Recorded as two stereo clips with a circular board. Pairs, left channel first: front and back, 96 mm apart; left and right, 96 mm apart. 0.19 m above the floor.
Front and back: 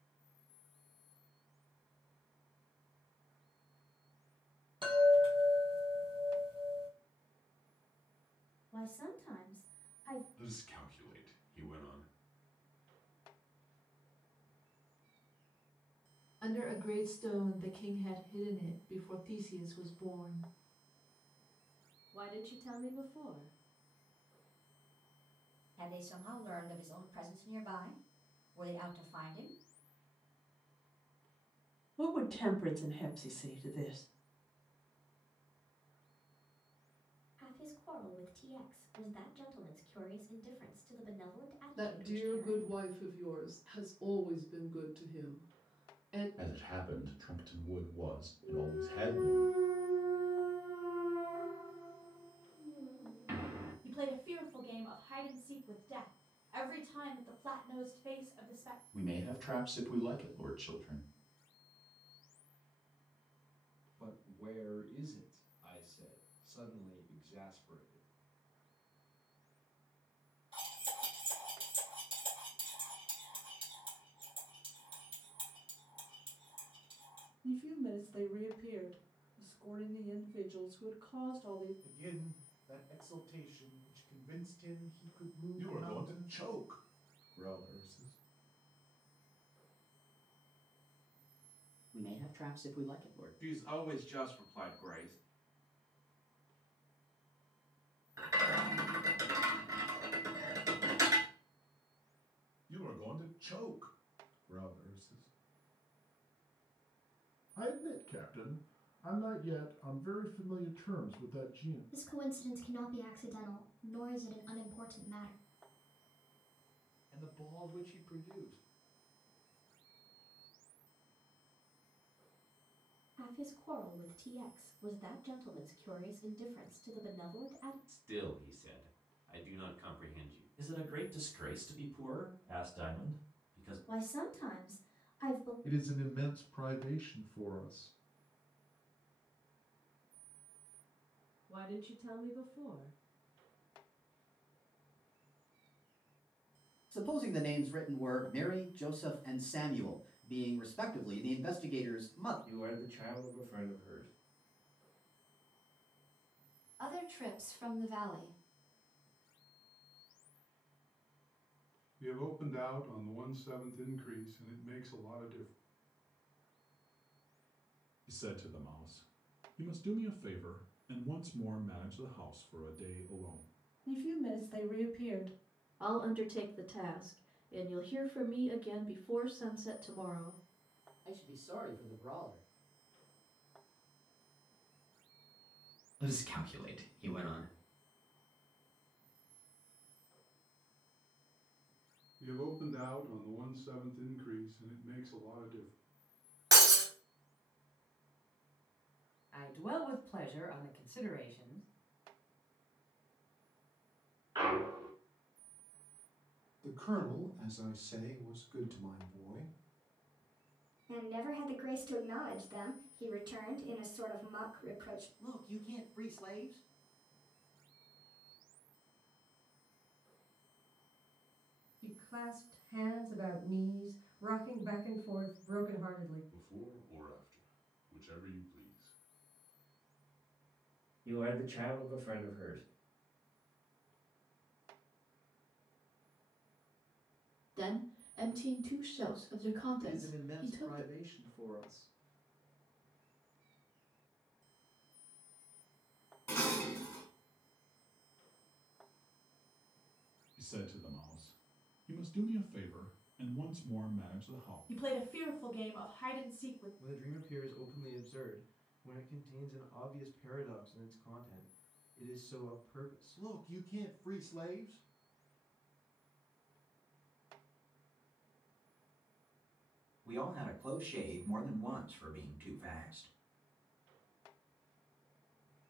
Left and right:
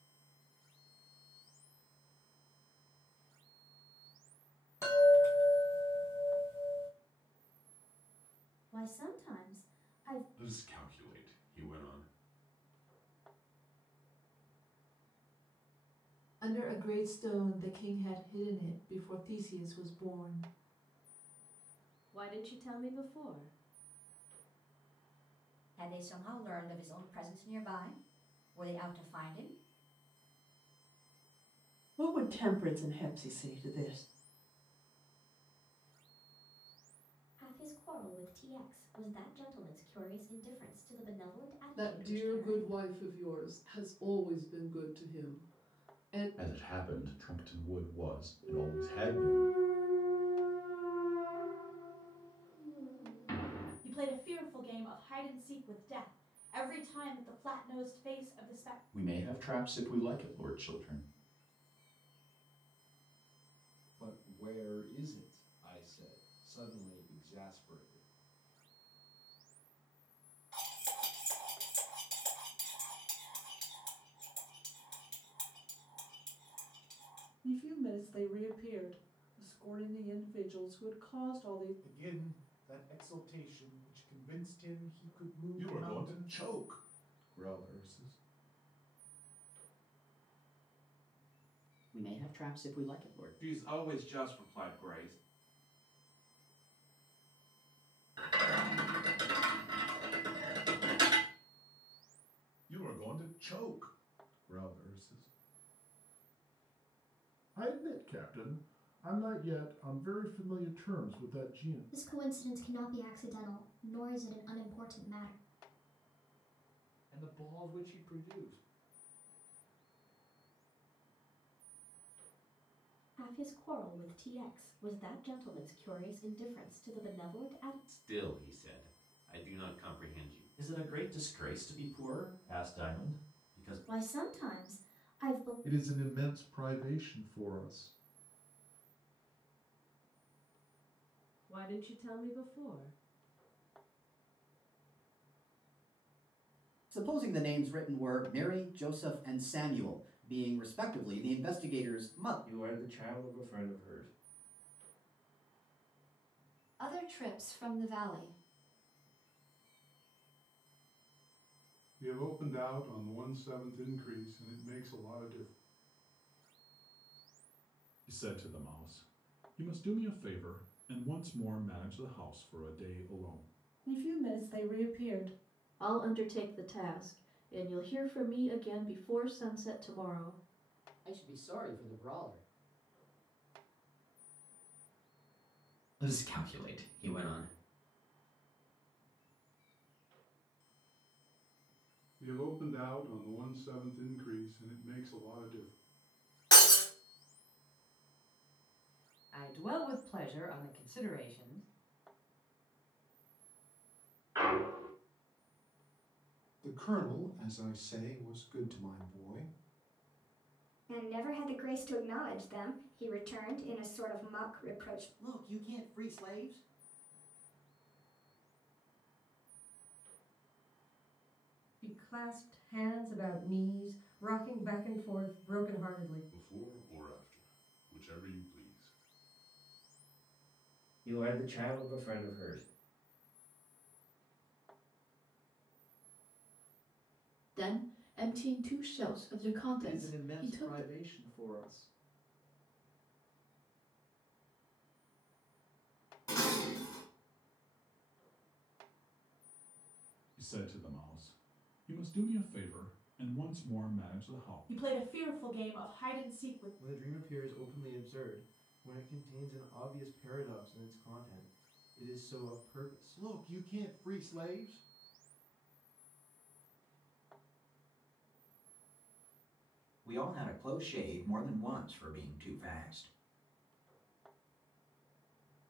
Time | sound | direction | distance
4.8 | a chime | 155° left | 1.9 m
8.7 | a woman speaking | 55° left | 1.1 m
10.4 | a man speaking | 75° right | 1.5 m
16.4 | a woman speaking | 75° left | 1.5 m
22.1 | a woman speaking | 175° right | 1.5 m
25.8 | a woman speaking | 160° right | 2.5 m
32.0 | a woman speaking | 80° right | 1.0 m
37.4 | a woman speaking | 75° left | 1.8 m
41.8 | a woman speaking | 120° right | 1.1 m
46.4 | a man speaking | 160° left | 1.8 m
48.4 | a clunk | 135° left | 0.9 m
53.8 | a woman speaking | 165° right | 1.8 m
58.9 | a man speaking | 90° right | 1.4 m
64.0 | a man speaking | 100° left | 1.4 m
70.5 | cutlery clinking | 175° left | 1.6 m
77.4 | a woman speaking | 170° left | 1.8 m
81.8 | a man speaking | 150° left | 1.6 m
85.6 | a man speaking | 170° right | 1.1 m
91.9 | a man speaking | 170° left | 1.3 m
93.4 | a woman speaking | 65° left | 1.2 m
98.2 | a rattle | 130° right | 0.7 m
102.7 | a man speaking | 165° left | 2.5 m
107.6 | a man speaking | 50° right | 1.5 m
111.9 | a woman speaking | 65° left | 2.0 m
117.1 | a man speaking | 80° left | 1.4 m
123.2 | a woman speaking | 160° left | 1.4 m
127.9 | a man speaking | 140° right | 2 m
130.6 | a man speaking | 145° left | 1.9 m
133.9 | a woman speaking | 20° right | 1.1 m
135.6 | a man speaking | 65° right | 1.2 m
141.5 | a woman speaking | 150° left | 2 m
146.9 | a man speaking | 50° right | 1.0 m
152.4 | a man speaking | 145° right | 1.5 m
156.8 | a woman speaking | 150° right | 1.7 m
162.0 | a man speaking | 85° right | 1.1 m
168.1 | a man speaking | 150° right | 2 m
173.9 | a woman speaking | 70° right | 1.1 m
175.8 | a woman speaking | 145° left | 1.6 m
181.1 | a man speaking | 160° right | 1.9 m
186.0 | a man speaking | 110° left | 1.5 m
192.2 | a man speaking | 150° right | 1.4 m
196.5 | breaking glass | 135° left | 1.4 m
199.3 | a man speaking | 35° left | 1.0 m
204.3 | a clunk | 145° right | 0.9 m
206.6 | a man speaking | 165° right | 1.9 m
210.9 | a woman speaking | 170° left | 1.9 m
215.2 | a man speaking | 55° left | 1.4 m
221.8 | a woman speaking | 155° left | 2.5 m
226.3 | a man speaking | 165° left | 1.9 m
231.1 | a man speaking | 155° left | 1.8 m
237.6 | a woman speaking | 170° left | 2 m
239.8 | a man speaking | 155° left | 1.2 m
246.3 | dishes clattering | 55° left | 1.2 m
250.4 | a man speaking | 120° left | 1.0 m
254.7 | a woman speaking | 50° left | 1.7 m
256.8 | a man speaking | 70° right | 1.2 m
263.2 | a man speaking | 20° right | 1.4 m
270.1 | a man speaking | 140° right | 1.8 m